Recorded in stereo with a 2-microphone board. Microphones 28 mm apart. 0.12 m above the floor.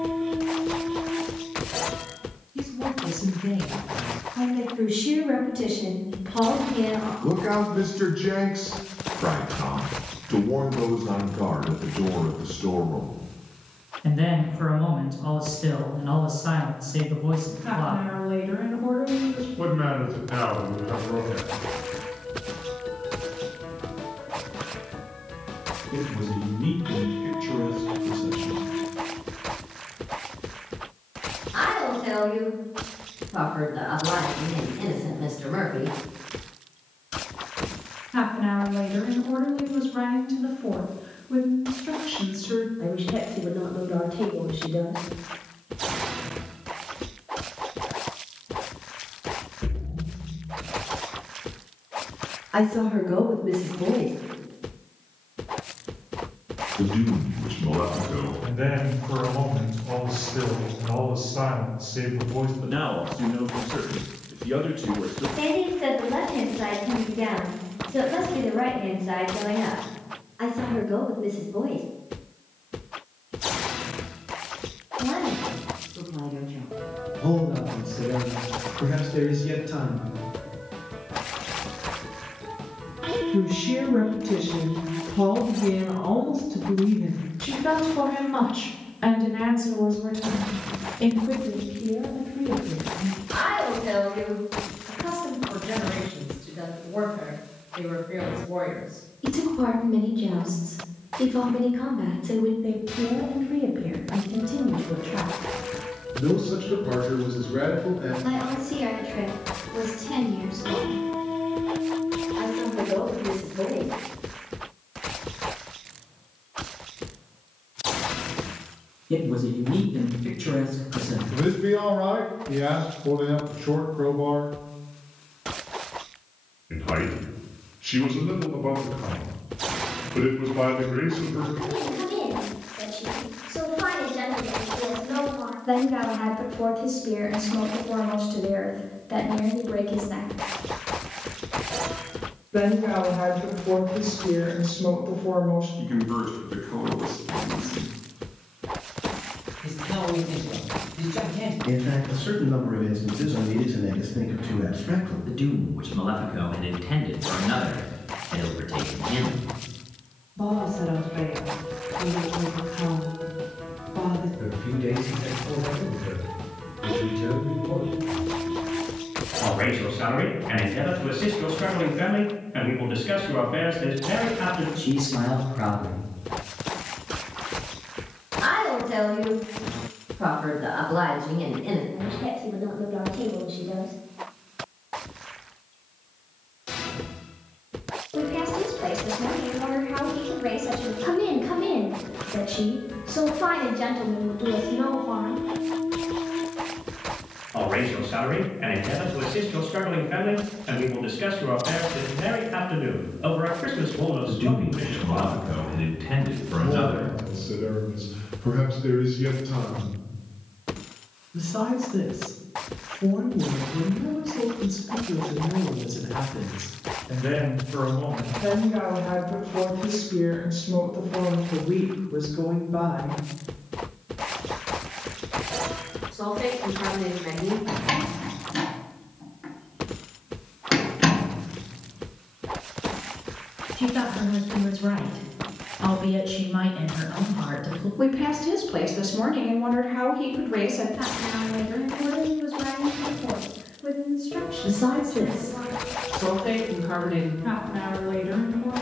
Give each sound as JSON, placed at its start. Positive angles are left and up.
{"t": 2.5, "sound": "a woman speaking", "side_deg": -20, "distance_m": 1.1}
{"t": 4.8, "sound": "a woman speaking", "side_deg": -35, "distance_m": 1.9}
{"t": 7.2, "sound": "a man speaking", "side_deg": -15, "distance_m": 1.2}
{"t": 14.0, "sound": "a man speaking", "side_deg": 0, "distance_m": 1.1}
{"t": 17.6, "sound": "a woman speaking", "side_deg": -5, "distance_m": 1.4}
{"t": 19.6, "sound": "a man speaking", "side_deg": -25, "distance_m": 1.3}
{"t": 25.9, "sound": "a man speaking", "side_deg": 5, "distance_m": 1.4}
{"t": 31.5, "sound": "a woman speaking", "side_deg": -20, "distance_m": 1.5}
{"t": 38.1, "sound": "a woman speaking", "side_deg": -10, "distance_m": 1.1}
{"t": 42.8, "sound": "a woman speaking", "side_deg": 25, "distance_m": 1.3}
{"t": 49.6, "sound": "a splash", "side_deg": -40, "distance_m": 1.3}
{"t": 52.5, "sound": "a woman speaking", "side_deg": -15, "distance_m": 1.1}
{"t": 56.8, "sound": "a man speaking", "side_deg": -25, "distance_m": 1.1}
{"t": 58.4, "sound": "a man speaking", "side_deg": -35, "distance_m": 1.9}
{"t": 62.6, "sound": "a man speaking", "side_deg": -15, "distance_m": 1.1}
{"t": 65.4, "sound": "a woman speaking", "side_deg": -5, "distance_m": 1.4}
{"t": 70.4, "sound": "a woman speaking", "side_deg": -25, "distance_m": 1.2}
{"t": 75.0, "sound": "a woman speaking", "side_deg": -20, "distance_m": 1.3}
{"t": 77.2, "sound": "a man speaking", "side_deg": 20, "distance_m": 1.1}
{"t": 83.3, "sound": "a woman speaking", "side_deg": -5, "distance_m": 2.0}
{"t": 87.4, "sound": "a woman speaking", "side_deg": 20, "distance_m": 1.2}
{"t": 91.4, "sound": "a woman speaking", "side_deg": 0, "distance_m": 1.9}
{"t": 93.3, "sound": "a woman speaking", "side_deg": -20, "distance_m": 1.6}
{"t": 94.9, "sound": "a woman speaking", "side_deg": 0, "distance_m": 1.3}
{"t": 99.2, "sound": "a woman speaking", "side_deg": 35, "distance_m": 1.2}
{"t": 102.6, "sound": "a woman speaking", "side_deg": -35, "distance_m": 1.3}
{"t": 106.2, "sound": "a man speaking", "side_deg": 25, "distance_m": 1.4}
{"t": 108.2, "sound": "a woman speaking", "side_deg": -10, "distance_m": 1.1}
{"t": 112.4, "sound": "a woman speaking", "side_deg": -25, "distance_m": 1.9}
{"t": 119.1, "sound": "a man speaking", "side_deg": 10, "distance_m": 1.9}
{"t": 121.3, "sound": "a man speaking", "side_deg": -30, "distance_m": 1.1}
{"t": 126.7, "sound": "a man speaking", "side_deg": -15, "distance_m": 1.9}
{"t": 131.5, "sound": "a woman speaking", "side_deg": -20, "distance_m": 1.8}
{"t": 135.7, "sound": "a woman speaking", "side_deg": 15, "distance_m": 1.1}
{"t": 142.5, "sound": "a woman speaking", "side_deg": 30, "distance_m": 1.2}
{"t": 145.8, "sound": "a man speaking", "side_deg": 0, "distance_m": 1.1}
{"t": 149.6, "sound": "a man speaking", "side_deg": -15, "distance_m": 1.6}
{"t": 151.7, "sound": "a man speaking", "side_deg": -35, "distance_m": 1.8}
{"t": 155.3, "sound": "a man speaking", "side_deg": 5, "distance_m": 1.1}
{"t": 160.4, "sound": "a woman speaking", "side_deg": 5, "distance_m": 1.6}
{"t": 164.4, "sound": "a man speaking", "side_deg": 20, "distance_m": 1.7}
{"t": 169.4, "sound": "a man speaking", "side_deg": 15, "distance_m": 1.5}
{"t": 174.8, "sound": "a man speaking", "side_deg": 0, "distance_m": 1.5}
{"t": 178.4, "sound": "a woman speaking", "side_deg": -30, "distance_m": 1.8}
{"t": 181.9, "sound": "a woman speaking", "side_deg": -45, "distance_m": 2.0}
{"t": 188.1, "sound": "a woman speaking", "side_deg": -25, "distance_m": 1.6}
{"t": 191.0, "sound": "a woman speaking", "side_deg": 20, "distance_m": 1.3}
{"t": 197.5, "sound": "a man speaking", "side_deg": -35, "distance_m": 1.7}
{"t": 204.3, "sound": "a man speaking", "side_deg": 5, "distance_m": 1.3}
{"t": 206.6, "sound": "a man speaking", "side_deg": 5, "distance_m": 1.7}
{"t": 211.3, "sound": "a woman speaking", "side_deg": -5, "distance_m": 1.1}
{"t": 217.1, "sound": "a man speaking", "side_deg": 20, "distance_m": 1.3}
{"t": 218.4, "sound": "a woman speaking", "side_deg": -15, "distance_m": 1.9}
{"t": 221.5, "sound": "a woman speaking", "side_deg": 0, "distance_m": 1.3}
{"t": 226.1, "sound": "a woman speaking", "side_deg": -10, "distance_m": 1.4}
{"t": 227.7, "sound": "a door slam", "side_deg": 5, "distance_m": 0.8}
{"t": 233.8, "sound": "a woman speaking", "side_deg": -15, "distance_m": 1.2}
{"t": 238.0, "sound": "a woman speaking", "side_deg": 5, "distance_m": 1.1}
{"t": 241.0, "sound": "a woman speaking", "side_deg": 0, "distance_m": 1.4}
{"t": 244.6, "sound": "a woman speaking", "side_deg": -40, "distance_m": 2.0}
{"t": 246.1, "sound": "a woman speaking", "side_deg": -5, "distance_m": 1.2}
{"t": 247.4, "sound": "a woman speaking", "side_deg": -10, "distance_m": 1.2}